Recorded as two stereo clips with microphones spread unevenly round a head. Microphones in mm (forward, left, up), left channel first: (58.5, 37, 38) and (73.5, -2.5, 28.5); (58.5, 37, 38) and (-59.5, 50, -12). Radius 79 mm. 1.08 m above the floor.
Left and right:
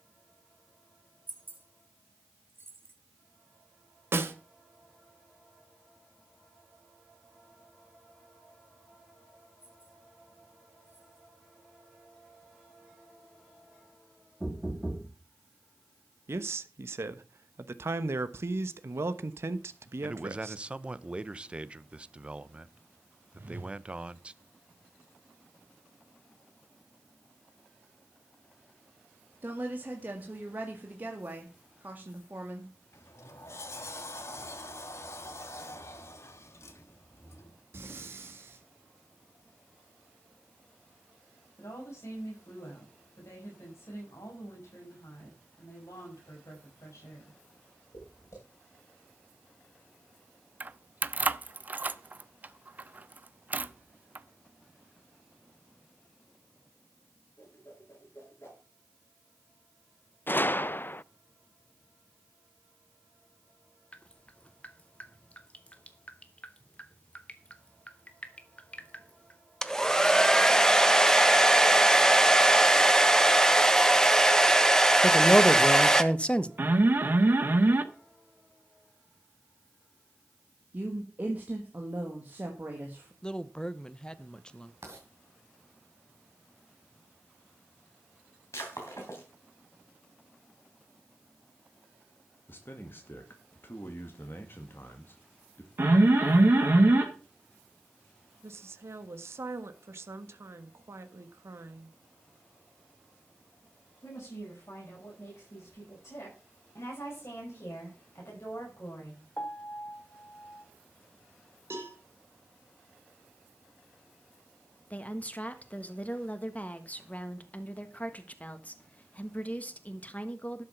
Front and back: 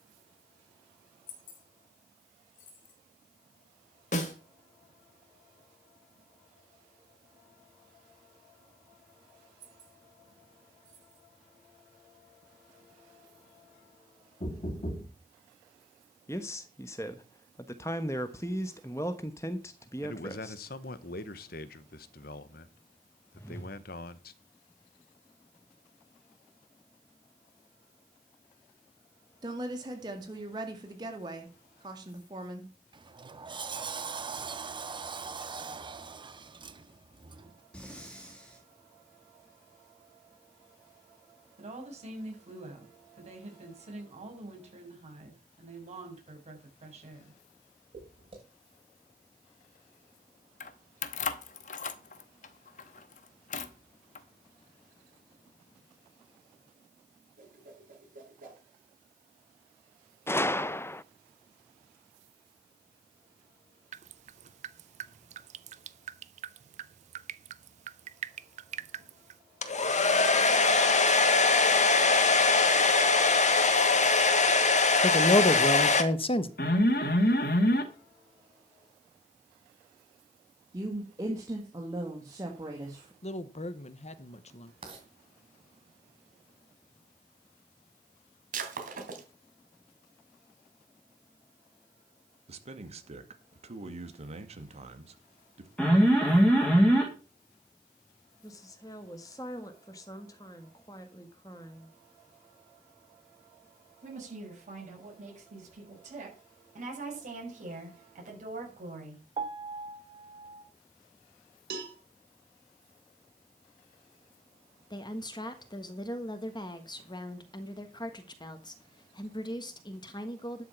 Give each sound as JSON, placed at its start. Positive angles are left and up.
{"t": 1.3, "sound": "keys jangling", "azimuth_deg": -20, "distance_m": 3.5}
{"t": 4.1, "sound": "a snare drum", "azimuth_deg": -40, "distance_m": 2.0}
{"t": 9.6, "sound": "keys jangling", "azimuth_deg": 170, "distance_m": 6.5}
{"t": 14.4, "sound": "knocking", "azimuth_deg": 30, "distance_m": 2.5}
{"t": 16.3, "sound": "a man speaking", "azimuth_deg": -85, "distance_m": 1.0}
{"t": 20.0, "sound": "a man speaking", "azimuth_deg": -20, "distance_m": 0.9}
{"t": 23.3, "sound": "a whoosh", "azimuth_deg": -90, "distance_m": 1.3}
{"t": 29.4, "sound": "a woman speaking", "azimuth_deg": -130, "distance_m": 1.9}
{"t": 32.9, "sound": "a sliding door", "azimuth_deg": 120, "distance_m": 1.1}
{"t": 37.7, "sound": "breathing", "azimuth_deg": -95, "distance_m": 2.0}
{"t": 41.6, "sound": "a woman speaking", "azimuth_deg": 145, "distance_m": 6.0}
{"t": 47.9, "sound": "footsteps", "azimuth_deg": 125, "distance_m": 7.5}
{"t": 50.6, "sound": "keys jangling", "azimuth_deg": -15, "distance_m": 0.9}
{"t": 57.4, "sound": "a whoosh", "azimuth_deg": 165, "distance_m": 7.5}
{"t": 60.3, "sound": "a gunshot", "azimuth_deg": 65, "distance_m": 0.5}
{"t": 63.9, "sound": "dripping", "azimuth_deg": -175, "distance_m": 0.6}
{"t": 69.6, "sound": "a hair dryer", "azimuth_deg": 30, "distance_m": 1.5}
{"t": 75.0, "sound": "a man speaking", "azimuth_deg": 45, "distance_m": 1.2}
{"t": 76.6, "sound": "an alarm", "azimuth_deg": -30, "distance_m": 1.5}
{"t": 80.7, "sound": "a woman speaking", "azimuth_deg": -125, "distance_m": 1.9}
{"t": 83.2, "sound": "a woman speaking", "azimuth_deg": 35, "distance_m": 1.0}
{"t": 84.8, "sound": "writing", "azimuth_deg": -125, "distance_m": 2.5}
{"t": 88.5, "sound": "breaking glass", "azimuth_deg": 160, "distance_m": 3.0}
{"t": 92.5, "sound": "a man speaking", "azimuth_deg": 165, "distance_m": 2.0}
{"t": 95.8, "sound": "an alarm", "azimuth_deg": -100, "distance_m": 3.0}
{"t": 98.4, "sound": "a woman speaking", "azimuth_deg": -80, "distance_m": 1.4}
{"t": 104.0, "sound": "a woman speaking", "azimuth_deg": 155, "distance_m": 7.0}
{"t": 106.8, "sound": "a woman speaking", "azimuth_deg": 165, "distance_m": 7.0}
{"t": 109.4, "sound": "a piano", "azimuth_deg": 120, "distance_m": 0.8}
{"t": 111.7, "sound": "a cowbell", "azimuth_deg": -145, "distance_m": 2.0}
{"t": 114.9, "sound": "a woman speaking", "azimuth_deg": 55, "distance_m": 1.5}